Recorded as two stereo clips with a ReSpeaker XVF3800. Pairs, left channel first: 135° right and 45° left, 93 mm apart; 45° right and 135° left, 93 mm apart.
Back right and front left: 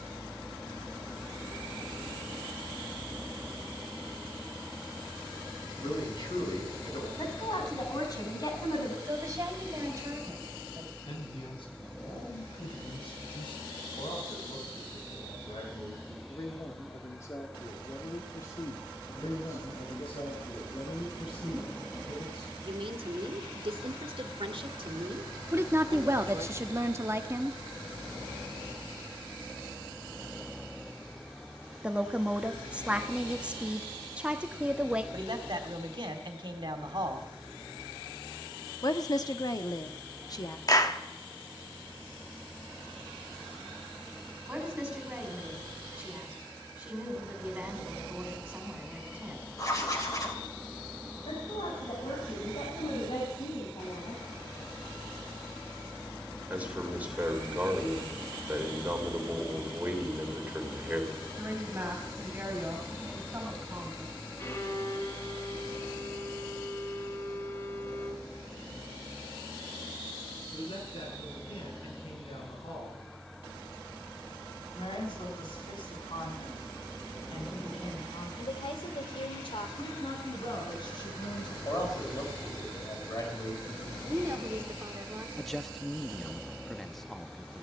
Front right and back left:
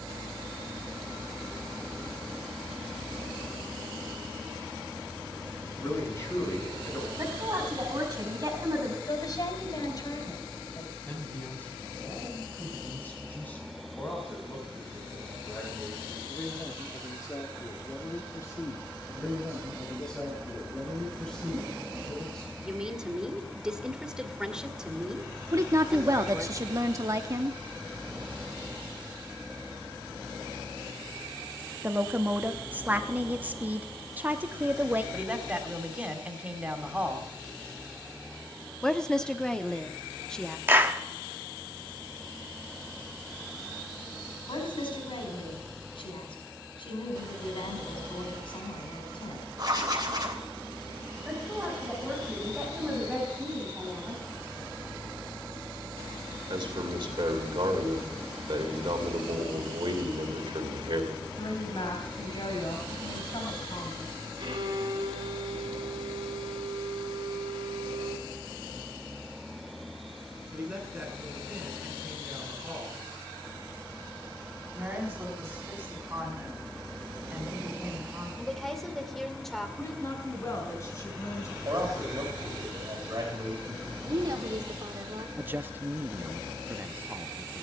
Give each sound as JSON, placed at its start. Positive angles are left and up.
{"t": 5.8, "sound": "a man speaking", "azimuth_deg": -100, "distance_m": 6.0}
{"t": 7.2, "sound": "a woman speaking", "azimuth_deg": 180, "distance_m": 4.5}
{"t": 9.1, "sound": "a woman speaking", "azimuth_deg": -10, "distance_m": 3.0}
{"t": 11.1, "sound": "a man speaking", "azimuth_deg": -115, "distance_m": 4.5}
{"t": 14.0, "sound": "a man speaking", "azimuth_deg": -115, "distance_m": 4.0}
{"t": 16.3, "sound": "a man speaking", "azimuth_deg": -90, "distance_m": 1.5}
{"t": 19.1, "sound": "a man speaking", "azimuth_deg": -125, "distance_m": 4.0}
{"t": 22.6, "sound": "a woman speaking", "azimuth_deg": 55, "distance_m": 1.7}
{"t": 25.5, "sound": "a woman speaking", "azimuth_deg": 95, "distance_m": 0.8}
{"t": 31.8, "sound": "a woman speaking", "azimuth_deg": 100, "distance_m": 1.0}
{"t": 35.1, "sound": "a man speaking", "azimuth_deg": 60, "distance_m": 2.0}
{"t": 38.8, "sound": "a woman speaking", "azimuth_deg": -125, "distance_m": 0.9}
{"t": 40.7, "sound": "a clap", "azimuth_deg": -165, "distance_m": 1.1}
{"t": 44.5, "sound": "a woman speaking", "azimuth_deg": -30, "distance_m": 5.0}
{"t": 49.6, "sound": "writing", "azimuth_deg": 175, "distance_m": 2.5}
{"t": 51.2, "sound": "a woman speaking", "azimuth_deg": -140, "distance_m": 5.5}
{"t": 56.5, "sound": "a man speaking", "azimuth_deg": 120, "distance_m": 3.0}
{"t": 61.4, "sound": "a woman speaking", "azimuth_deg": -15, "distance_m": 3.5}
{"t": 64.4, "sound": "a violin", "azimuth_deg": 165, "distance_m": 3.0}
{"t": 70.5, "sound": "a man speaking", "azimuth_deg": -145, "distance_m": 7.0}
{"t": 74.7, "sound": "a woman speaking", "azimuth_deg": -160, "distance_m": 6.0}
{"t": 78.4, "sound": "a woman speaking", "azimuth_deg": -130, "distance_m": 2.0}
{"t": 79.8, "sound": "a woman speaking", "azimuth_deg": -100, "distance_m": 5.5}
{"t": 81.7, "sound": "a man speaking", "azimuth_deg": 180, "distance_m": 3.5}
{"t": 84.1, "sound": "a woman speaking", "azimuth_deg": 105, "distance_m": 2.0}
{"t": 85.4, "sound": "a man speaking", "azimuth_deg": 140, "distance_m": 0.5}